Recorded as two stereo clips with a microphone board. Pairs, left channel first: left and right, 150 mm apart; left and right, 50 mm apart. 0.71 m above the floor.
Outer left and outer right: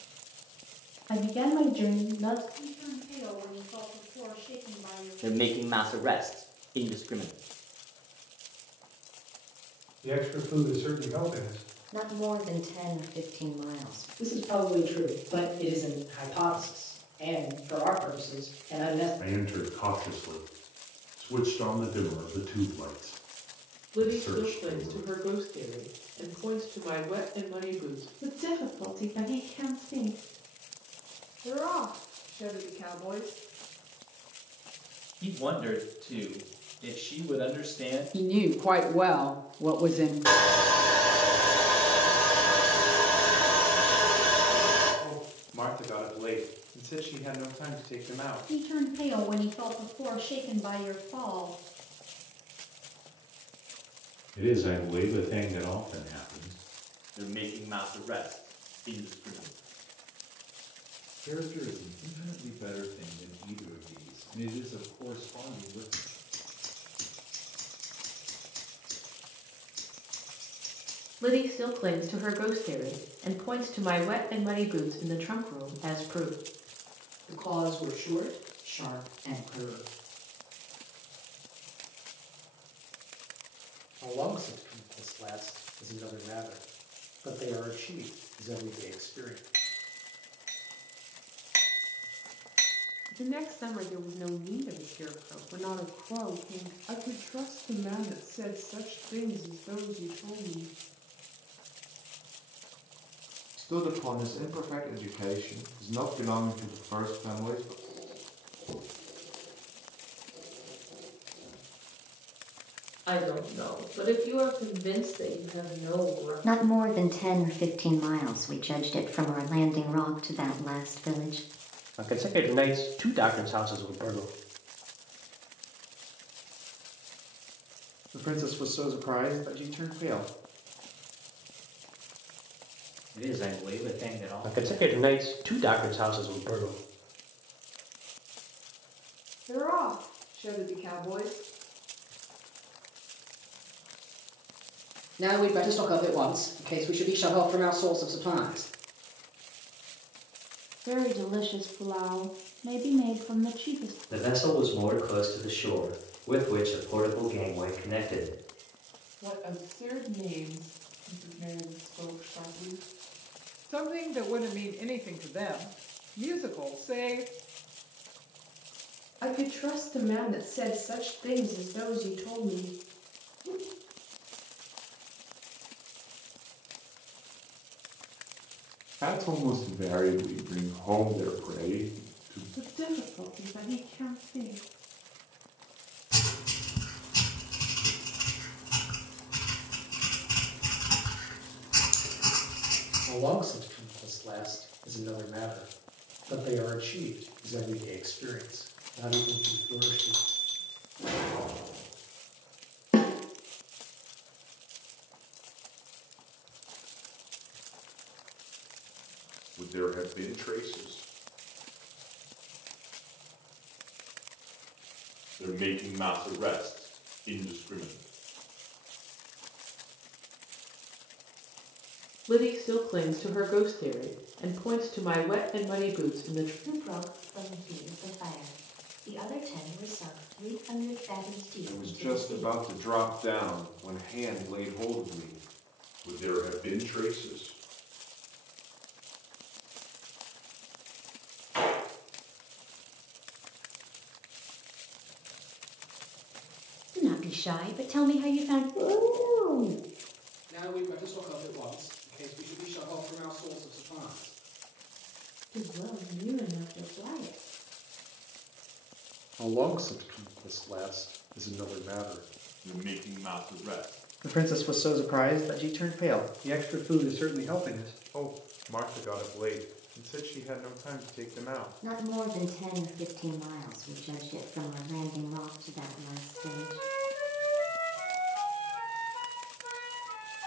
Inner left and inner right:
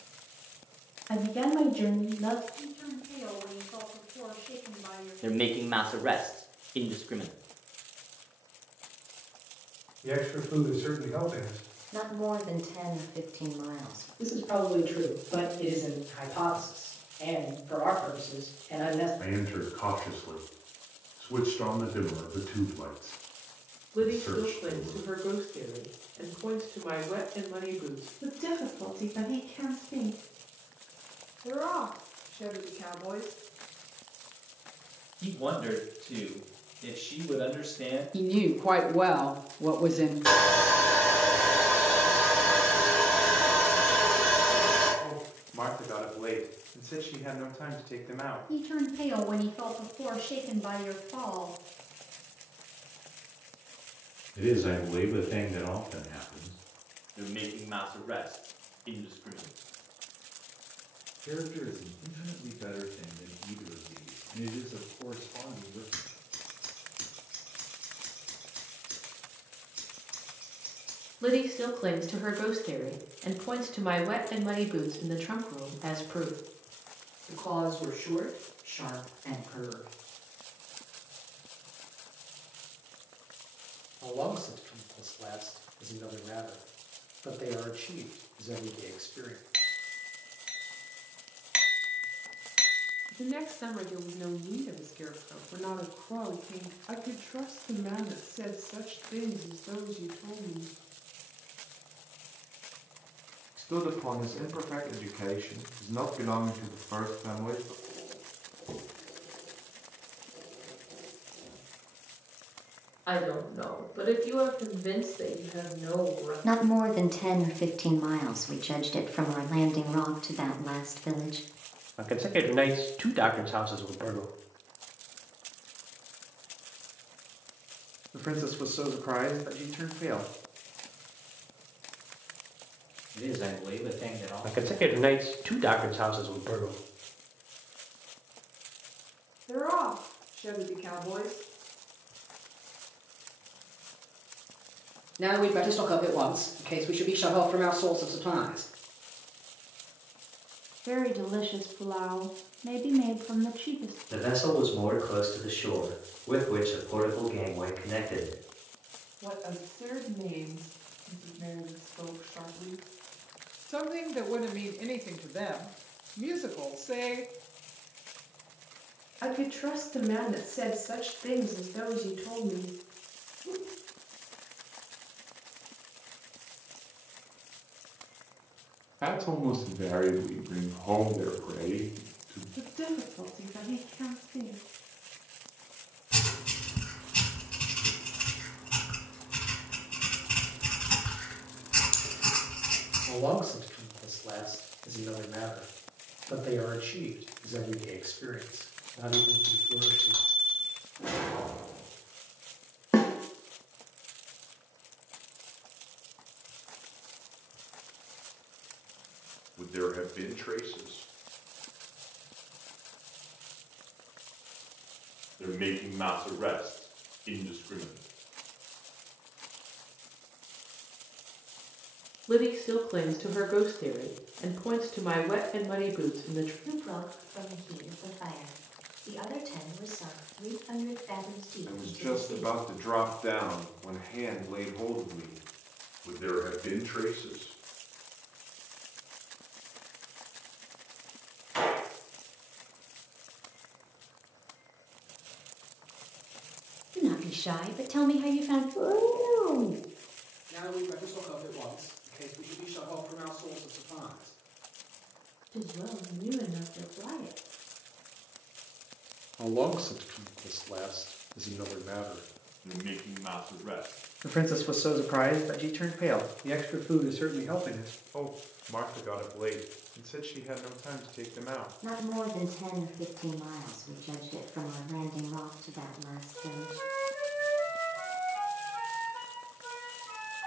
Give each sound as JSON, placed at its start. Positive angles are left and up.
{"t": 1.1, "sound": "a woman speaking", "side_deg": 35, "distance_m": 1.6}
{"t": 2.6, "sound": "a woman speaking", "side_deg": 55, "distance_m": 2.5}
{"t": 5.2, "sound": "a man speaking", "side_deg": -25, "distance_m": 0.5}
{"t": 10.0, "sound": "a man speaking", "side_deg": -35, "distance_m": 2.0}
{"t": 11.9, "sound": "a woman speaking", "side_deg": -55, "distance_m": 1.0}
{"t": 14.2, "sound": "a man speaking", "side_deg": 40, "distance_m": 3.0}
{"t": 19.2, "sound": "a man speaking", "side_deg": 50, "distance_m": 1.6}
{"t": 23.9, "sound": "a woman speaking", "side_deg": -40, "distance_m": 2.0}
{"t": 28.2, "sound": "a woman speaking", "side_deg": 45, "distance_m": 1.6}
{"t": 31.4, "sound": "a woman speaking", "side_deg": 30, "distance_m": 1.2}
{"t": 35.2, "sound": "a man speaking", "side_deg": 5, "distance_m": 1.1}
{"t": 38.1, "sound": "a woman speaking", "side_deg": -5, "distance_m": 0.5}
{"t": 40.2, "sound": "sawing", "side_deg": 15, "distance_m": 2.0}
{"t": 45.0, "sound": "a man speaking", "side_deg": 45, "distance_m": 1.0}
{"t": 48.5, "sound": "a woman speaking", "side_deg": 35, "distance_m": 1.5}
{"t": 54.4, "sound": "a man speaking", "side_deg": 50, "distance_m": 1.7}
{"t": 57.2, "sound": "a man speaking", "side_deg": -20, "distance_m": 1.4}
{"t": 61.2, "sound": "a man speaking", "side_deg": 60, "distance_m": 2.0}
{"t": 65.9, "sound": "scissors", "side_deg": -30, "distance_m": 3.0}
{"t": 71.2, "sound": "a woman speaking", "side_deg": -10, "distance_m": 1.0}
{"t": 77.3, "sound": "a woman speaking", "side_deg": 60, "distance_m": 2.5}
{"t": 84.0, "sound": "a man speaking", "side_deg": -15, "distance_m": 1.0}
{"t": 89.5, "sound": "a clink", "side_deg": -20, "distance_m": 0.6}
{"t": 93.1, "sound": "a woman speaking", "side_deg": 15, "distance_m": 0.6}
{"t": 96.9, "sound": "a woman speaking", "side_deg": -20, "distance_m": 0.7}
{"t": 103.6, "sound": "a man speaking", "side_deg": -35, "distance_m": 0.9}
{"t": 107.8, "sound": "a squeak", "side_deg": -80, "distance_m": 1.0}
{"t": 113.1, "sound": "a woman speaking", "side_deg": 60, "distance_m": 1.9}
{"t": 116.4, "sound": "a woman speaking", "side_deg": 10, "distance_m": 0.6}
{"t": 122.0, "sound": "a man speaking", "side_deg": -25, "distance_m": 0.7}
{"t": 128.1, "sound": "a man speaking", "side_deg": -40, "distance_m": 0.6}
{"t": 133.1, "sound": "a man speaking", "side_deg": 0, "distance_m": 1.3}
{"t": 134.4, "sound": "a man speaking", "side_deg": -30, "distance_m": 0.6}
{"t": 139.5, "sound": "a woman speaking", "side_deg": 35, "distance_m": 0.9}
{"t": 145.2, "sound": "a man speaking", "side_deg": -30, "distance_m": 1.0}
{"t": 150.9, "sound": "a woman speaking", "side_deg": -30, "distance_m": 0.6}
{"t": 154.1, "sound": "a man speaking", "side_deg": 30, "distance_m": 2.5}
{"t": 159.2, "sound": "a woman speaking", "side_deg": -55, "distance_m": 1.6}
{"t": 163.7, "sound": "a woman speaking", "side_deg": -10, "distance_m": 0.6}
{"t": 169.2, "sound": "a woman speaking", "side_deg": 30, "distance_m": 1.4}
{"t": 173.4, "sound": "a whoosh", "side_deg": 30, "distance_m": 1.5}
{"t": 179.0, "sound": "a man speaking", "side_deg": -20, "distance_m": 0.9}
{"t": 182.6, "sound": "a woman speaking", "side_deg": 35, "distance_m": 0.9}
{"t": 186.1, "sound": "writing", "side_deg": 25, "distance_m": 0.7}
{"t": 193.1, "sound": "a man speaking", "side_deg": -40, "distance_m": 1.4}
{"t": 199.1, "sound": "a bell", "side_deg": -50, "distance_m": 1.3}
{"t": 201.0, "sound": "a whoosh", "side_deg": 35, "distance_m": 1.1}
{"t": 202.9, "sound": "a snare drum", "side_deg": 60, "distance_m": 0.7}
{"t": 209.6, "sound": "a man speaking", "side_deg": 30, "distance_m": 0.8}
{"t": 215.4, "sound": "a man speaking", "side_deg": -35, "distance_m": 1.8}
{"t": 222.3, "sound": "a woman speaking", "side_deg": 25, "distance_m": 0.6}
{"t": 226.7, "sound": "a woman speaking", "side_deg": 15, "distance_m": 2.5}
{"t": 231.7, "sound": "a man speaking", "side_deg": 35, "distance_m": 0.9}
{"t": 236.0, "sound": "a man speaking", "side_deg": 70, "distance_m": 3.0}
{"t": 241.5, "sound": "a gunshot", "side_deg": 10, "distance_m": 2.5}
{"t": 246.9, "sound": "a woman speaking", "side_deg": -5, "distance_m": 0.7}
{"t": 248.8, "sound": "a cat meowing", "side_deg": 50, "distance_m": 0.6}
{"t": 250.5, "sound": "a man speaking", "side_deg": 70, "distance_m": 1.9}
{"t": 255.5, "sound": "a woman speaking", "side_deg": 50, "distance_m": 1.5}
{"t": 259.4, "sound": "a man speaking", "side_deg": -20, "distance_m": 0.5}
{"t": 262.6, "sound": "a man speaking", "side_deg": -10, "distance_m": 1.0}
{"t": 264.2, "sound": "a man speaking", "side_deg": 35, "distance_m": 0.6}
{"t": 266.4, "sound": "a man speaking", "side_deg": -5, "distance_m": 0.7}
{"t": 268.1, "sound": "a man speaking", "side_deg": 15, "distance_m": 0.6}
{"t": 271.8, "sound": "a woman speaking", "side_deg": -65, "distance_m": 1.3}
{"t": 276.4, "sound": "a flute", "side_deg": 35, "distance_m": 1.3}